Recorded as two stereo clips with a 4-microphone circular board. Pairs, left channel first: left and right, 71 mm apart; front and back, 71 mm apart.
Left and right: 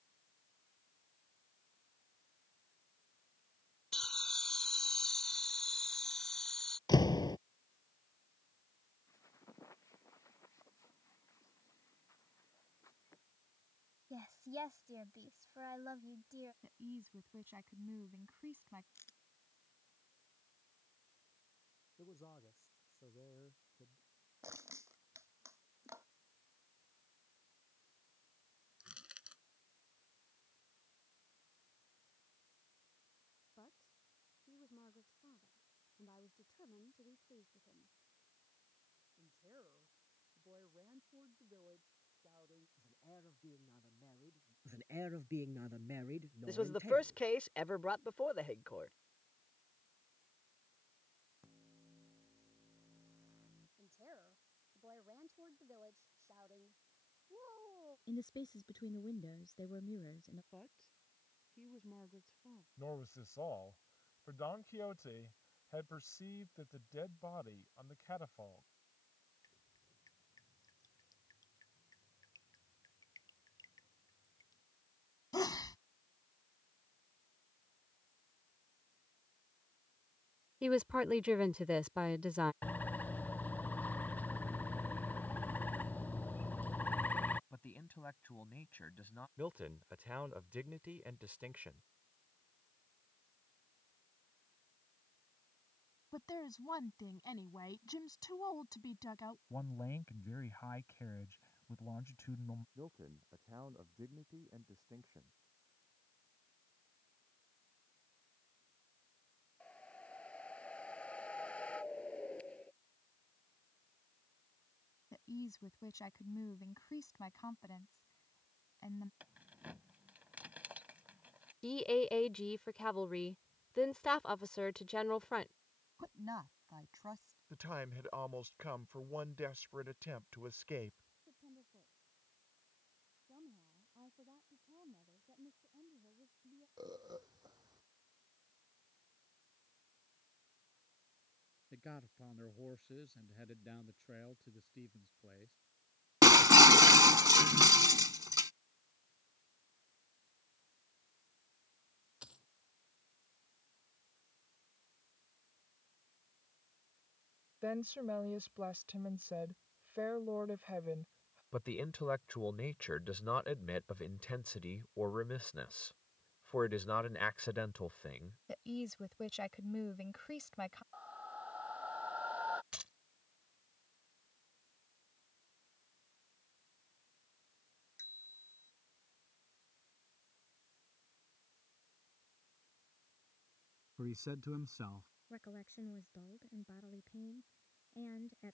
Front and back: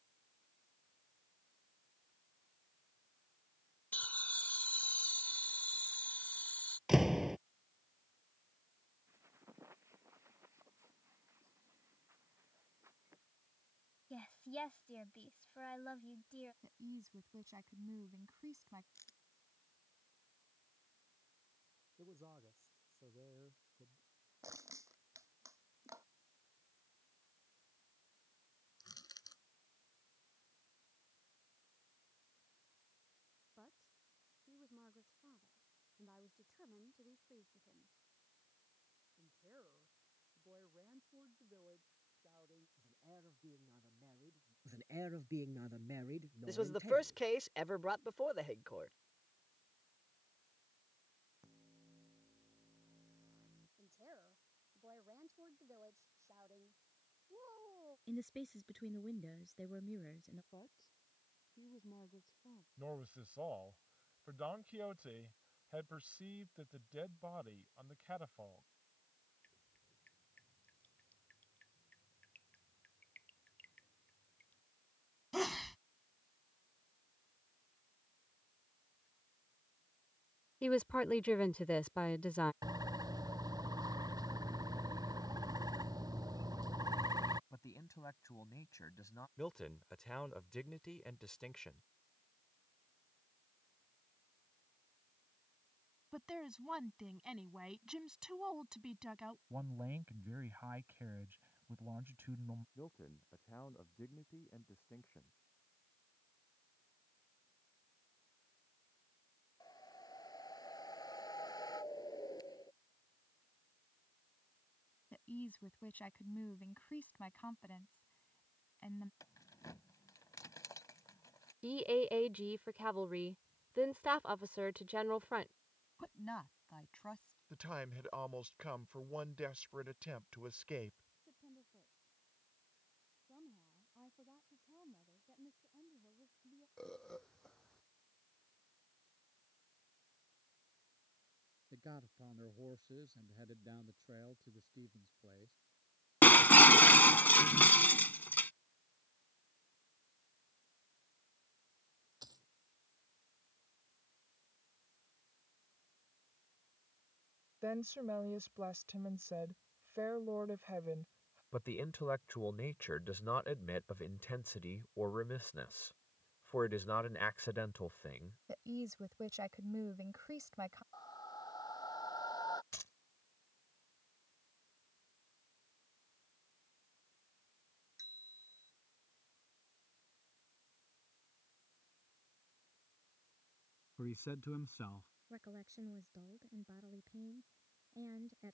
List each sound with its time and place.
3.9 s laughter: 20° left
6.9 s a door slam: 95° left
9.1 s a squeak: 130° left
14.1 s a woman speaking: 70° right
16.6 s a woman speaking: 150° right
18.9 s a crack: 40° left
22.0 s a man speaking: 130° left
24.4 s crushing: 140° right
28.8 s crushing: 15° right
33.6 s a woman speaking: 95° left
39.2 s a woman speaking: 125° right
42.8 s a man speaking: 135° left
44.6 s a man speaking: 140° right
46.5 s a man speaking: 95° left
51.4 s a microwave: 140° right
53.8 s a woman speaking: 140° right
58.1 s a woman speaking: 90° left
60.5 s a woman speaking: 10° left
62.8 s a man speaking: 115° left
69.4 s dripping: 65° left
75.3 s a sneeze: 90° left
80.6 s a woman speaking: 40° right
82.6 s a bird: 155° left
87.5 s a man speaking: 25° left
89.4 s a man speaking: 70° right
96.1 s a woman speaking: 100° left
99.5 s a man speaking: 130° left
102.8 s a man speaking: 60° right
109.6 s a whoosh: 15° left
115.1 s a woman speaking: 65° left
119.2 s keys jangling: 25° right
121.6 s a woman speaking: 150° left
126.0 s a woman speaking: 75° right
127.5 s a man speaking: 120° right
131.3 s a woman speaking: 95° right
136.8 s a bird: 80° right
141.7 s a man speaking: 175° left
146.2 s breaking glass: 65° right
152.2 s a dropped coin: 165° right
157.6 s a woman speaking: 145° right
161.5 s a man speaking: 30° left
168.5 s a woman speaking: 175° left
170.9 s a whoosh: 20° right
172.7 s keys jangling: 20° right
178.0 s a bicycle bell: 140° left
184.0 s a man speaking: 55° right
185.3 s a woman speaking: 140° left